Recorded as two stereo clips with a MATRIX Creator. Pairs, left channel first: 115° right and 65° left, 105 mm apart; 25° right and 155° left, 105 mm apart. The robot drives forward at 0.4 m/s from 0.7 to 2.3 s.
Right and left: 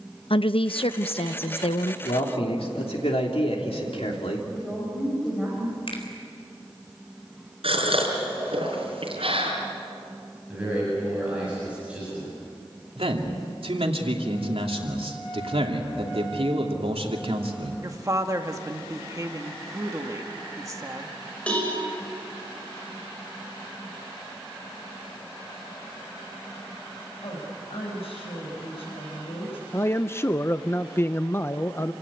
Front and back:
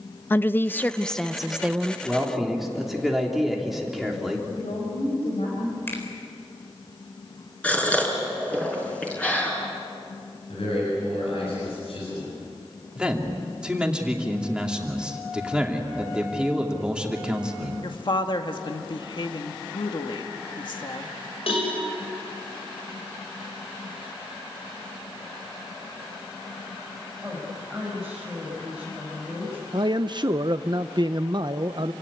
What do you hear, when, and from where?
0.3 s a woman speaking: 90° right, 0.7 m; by 1.9 s 130° right, 0.8 m
2.0 s a man speaking: 115° right, 3.5 m
4.5 s a woman speaking: 25° right, 5.5 m
5.9 s a finger snap: 90° right, 4 m
7.6 s a gasp: 55° left, 4.5 m
10.5 s a man speaking: 10° right, 8 m
12.9 s a man speaking: 75° left, 2.5 m
17.8 s a woman speaking: 15° left, 1.8 m
21.5 s a cowbell: 35° right, 6.5 m
27.2 s a woman speaking: 120° right, 5 m
29.7 s a man speaking: 175° right, 0.6 m